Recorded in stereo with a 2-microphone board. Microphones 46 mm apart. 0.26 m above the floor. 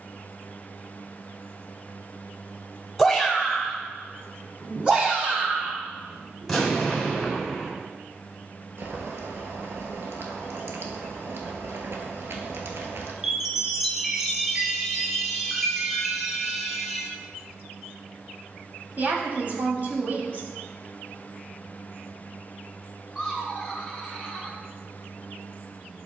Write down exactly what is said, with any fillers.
The Africans formed two wings.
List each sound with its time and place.
3.0 s a shout: centre (ahead or behind), 1.2 m; by 5.8 s 25° right (ahead or behind), 2.5 m
6.4 s an explosion: 5° left (ahead or behind), 1.5 m
8.8 s boiling: 60° right (ahead or behind), 1.1 m
13.2 s a chime: 5° right (ahead or behind), 1.3 m
19.0 s a woman speaking: 40° right (ahead or behind), 1.5 m
23.1 s laughter: centre (ahead or behind), 2 m